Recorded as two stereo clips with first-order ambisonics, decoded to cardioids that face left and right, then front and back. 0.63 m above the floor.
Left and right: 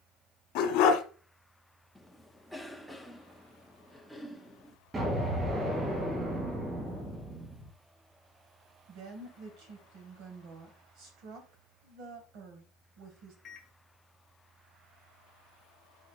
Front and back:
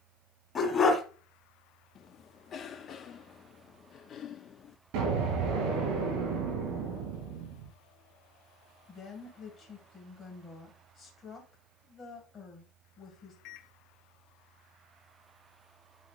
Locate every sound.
0.6 s a dog barking: 65° left, 1.4 m
1.9 s a cough: 5° right, 0.6 m
4.9 s an explosion: 160° right, 3.5 m
8.9 s a woman speaking: 65° right, 3 m
13.4 s a microwave: 25° left, 1.2 m